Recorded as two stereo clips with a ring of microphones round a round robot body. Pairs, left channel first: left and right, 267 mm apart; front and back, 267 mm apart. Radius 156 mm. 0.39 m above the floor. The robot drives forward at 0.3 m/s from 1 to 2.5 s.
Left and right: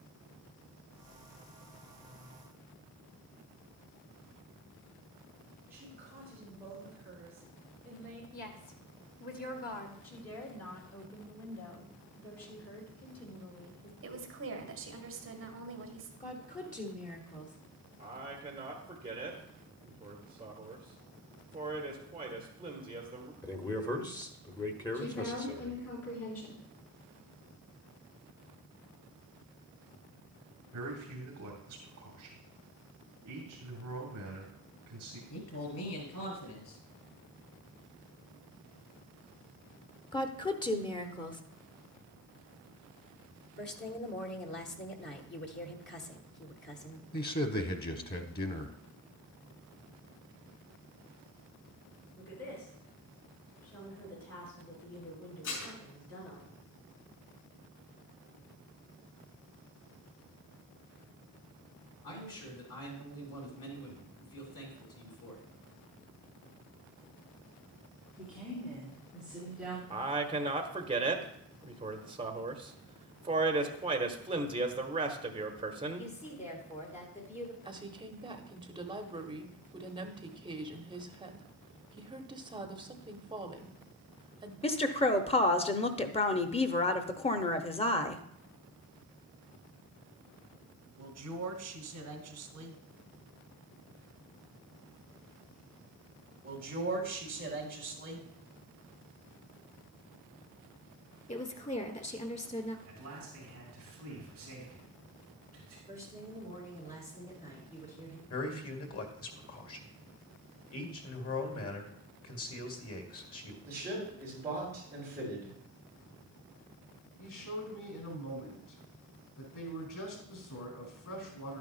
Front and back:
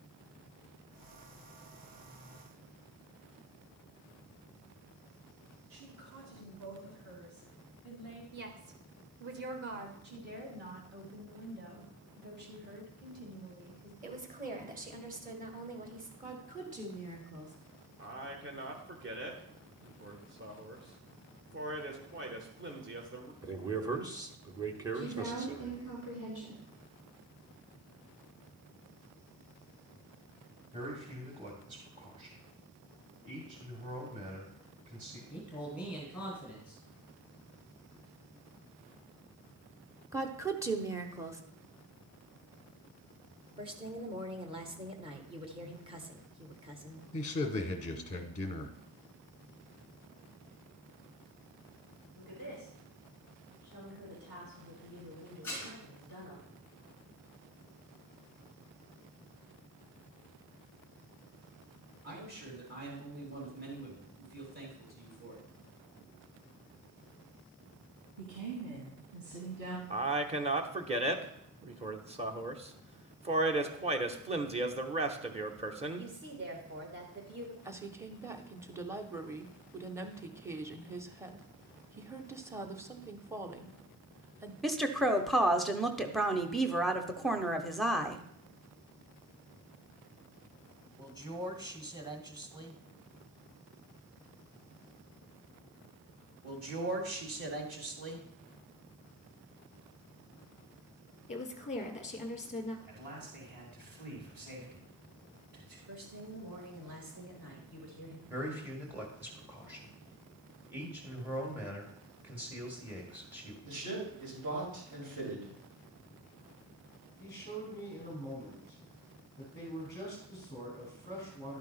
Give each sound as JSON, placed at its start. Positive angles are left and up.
{"t": 5.7, "sound": "a woman speaking", "azimuth_deg": -170, "distance_m": 3.5}
{"t": 8.3, "sound": "a woman speaking", "azimuth_deg": 140, "distance_m": 1.3}
{"t": 10.0, "sound": "a woman speaking", "azimuth_deg": 125, "distance_m": 3.0}
{"t": 14.0, "sound": "a woman speaking", "azimuth_deg": -125, "distance_m": 1.9}
{"t": 16.2, "sound": "a woman speaking", "azimuth_deg": 135, "distance_m": 1.7}
{"t": 18.0, "sound": "a man speaking", "azimuth_deg": -155, "distance_m": 1.3}
{"t": 23.4, "sound": "a man speaking", "azimuth_deg": 130, "distance_m": 1.2}
{"t": 24.9, "sound": "a woman speaking", "azimuth_deg": 130, "distance_m": 4.5}
{"t": 30.7, "sound": "a man speaking", "azimuth_deg": -120, "distance_m": 2.5}
{"t": 35.3, "sound": "a man speaking", "azimuth_deg": 75, "distance_m": 5.0}
{"t": 40.1, "sound": "a woman speaking", "azimuth_deg": 125, "distance_m": 0.9}
{"t": 43.6, "sound": "a woman speaking", "azimuth_deg": 115, "distance_m": 1.2}
{"t": 47.1, "sound": "a man speaking", "azimuth_deg": 55, "distance_m": 1.0}
{"t": 52.2, "sound": "a woman speaking", "azimuth_deg": 130, "distance_m": 5.0}
{"t": 55.4, "sound": "dishes clattering", "azimuth_deg": 80, "distance_m": 3.5}
{"t": 62.0, "sound": "a man speaking", "azimuth_deg": 120, "distance_m": 4.5}
{"t": 68.2, "sound": "a woman speaking", "azimuth_deg": -175, "distance_m": 2.5}
{"t": 69.9, "sound": "a man speaking", "azimuth_deg": -140, "distance_m": 1.1}
{"t": 76.0, "sound": "a woman speaking", "azimuth_deg": 150, "distance_m": 1.5}
{"t": 77.7, "sound": "a woman speaking", "azimuth_deg": -120, "distance_m": 0.9}
{"t": 84.6, "sound": "a woman speaking", "azimuth_deg": 90, "distance_m": 0.8}
{"t": 91.0, "sound": "a man speaking", "azimuth_deg": -105, "distance_m": 1.9}
{"t": 96.4, "sound": "a man speaking", "azimuth_deg": -150, "distance_m": 2.5}
{"t": 101.3, "sound": "a woman speaking", "azimuth_deg": 45, "distance_m": 1.4}
{"t": 102.9, "sound": "a man speaking", "azimuth_deg": -130, "distance_m": 4.0}
{"t": 105.9, "sound": "a woman speaking", "azimuth_deg": 155, "distance_m": 4.0}
{"t": 108.3, "sound": "a man speaking", "azimuth_deg": 100, "distance_m": 2.0}
{"t": 113.7, "sound": "a man speaking", "azimuth_deg": -170, "distance_m": 6.5}
{"t": 117.2, "sound": "a man speaking", "azimuth_deg": 80, "distance_m": 4.5}